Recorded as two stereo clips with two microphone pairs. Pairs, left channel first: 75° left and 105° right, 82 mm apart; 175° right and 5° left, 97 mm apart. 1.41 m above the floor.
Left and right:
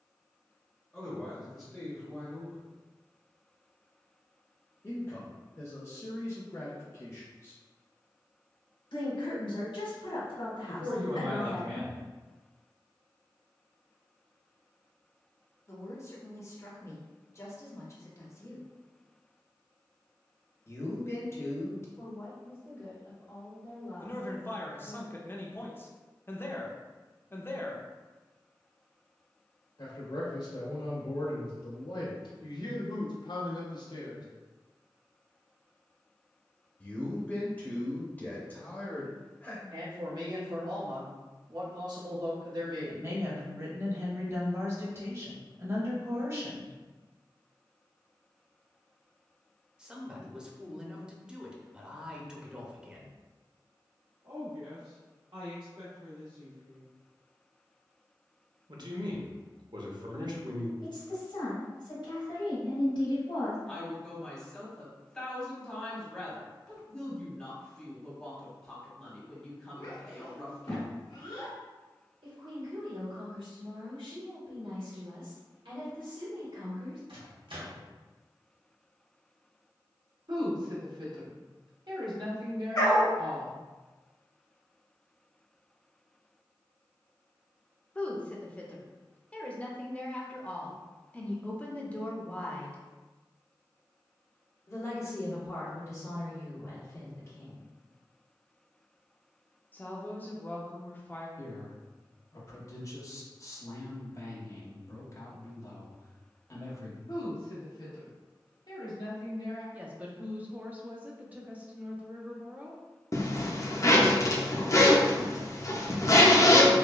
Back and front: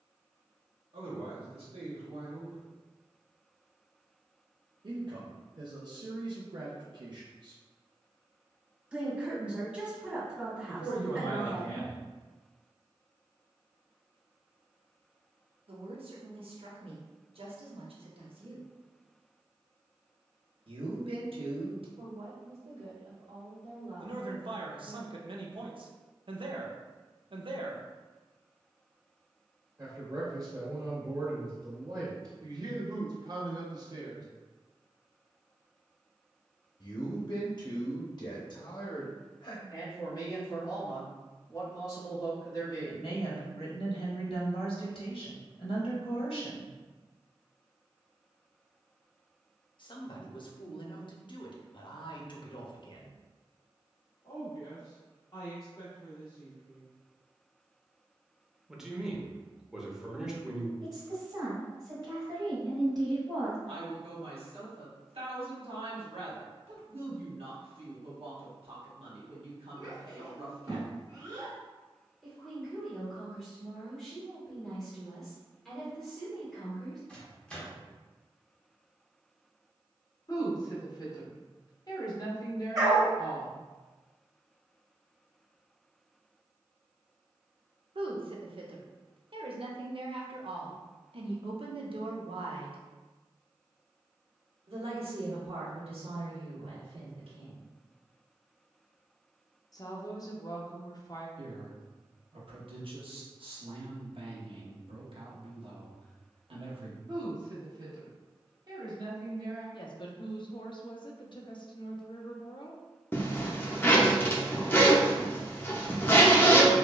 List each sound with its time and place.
0.9 s a man speaking: 5° left, 1.3 m
4.8 s a man speaking: 30° left, 0.5 m
8.9 s a woman speaking: 85° left, 1.3 m
10.7 s a man speaking: 110° right, 1.7 m
15.7 s a woman speaking: 20° left, 0.9 m
20.7 s a man speaking: 20° left, 0.9 m
22.0 s a woman speaking: 15° left, 1.3 m
24.0 s a man speaking: 20° left, 0.6 m
29.8 s a man speaking: 55° left, 1.6 m
32.4 s a man speaking: 50° left, 0.9 m
36.8 s a man speaking: 150° left, 0.7 m
39.7 s a man speaking: 125° right, 1.7 m
42.9 s a woman speaking: 155° right, 1.3 m
49.8 s a man speaking: 175° left, 0.7 m
54.2 s a woman speaking: 125° right, 1.0 m
58.7 s a man speaking: 80° right, 0.8 m
60.8 s a woman speaking: 55° left, 1.8 m
63.7 s a woman speaking: straight ahead, 1.3 m
69.8 s a child speaking: 50° left, 1.7 m
72.2 s a woman speaking: 90° right, 1.3 m
77.1 s a microwave: 95° right, 0.9 m
80.3 s a woman speaking: 125° right, 1.0 m
82.8 s a dog barking: 60° left, 1.8 m
88.0 s a woman speaking: 5° left, 0.7 m
94.7 s a woman speaking: 20° left, 1.3 m
99.7 s a woman speaking: 140° left, 0.5 m
101.4 s a man speaking: 25° left, 0.9 m
107.1 s a woman speaking: 45° left, 1.4 m
109.7 s a woman speaking: 175° right, 0.5 m
113.1 s a zipper: 120° left, 0.5 m